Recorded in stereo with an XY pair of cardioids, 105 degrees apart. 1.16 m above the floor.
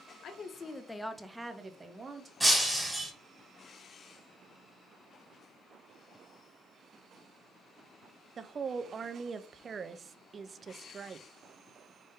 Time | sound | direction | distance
0.2 | a woman speaking | 70° left | 0.7 m
2.4 | breaking glass | 5° right | 2.5 m
8.4 | a woman speaking | 35° right | 0.6 m